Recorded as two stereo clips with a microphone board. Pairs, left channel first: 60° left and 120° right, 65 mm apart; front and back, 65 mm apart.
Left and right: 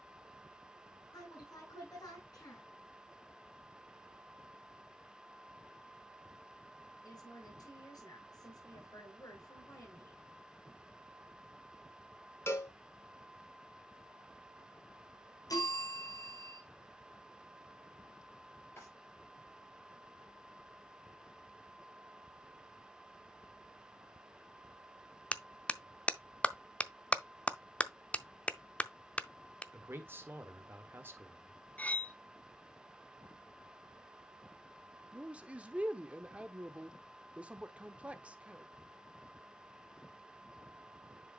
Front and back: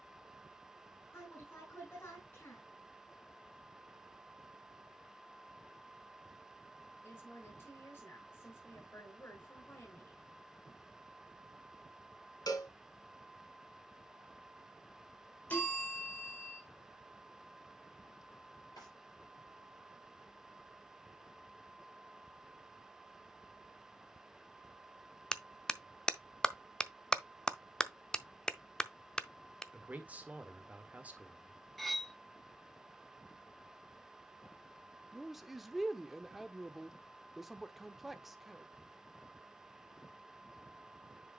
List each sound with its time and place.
1.1 s a woman speaking: 50° left, 5.5 m
7.0 s a woman speaking: 50° left, 5.5 m
12.5 s a cowbell: 10° left, 1.5 m
15.5 s a bell: 65° left, 3.5 m
18.8 s a drawer: 10° left, 5.5 m
25.3 s a clap: 50° left, 0.5 m
29.7 s a man speaking: 130° right, 1.4 m
31.8 s cutlery clinking: 85° left, 0.5 m
35.1 s a man speaking: 100° right, 0.7 m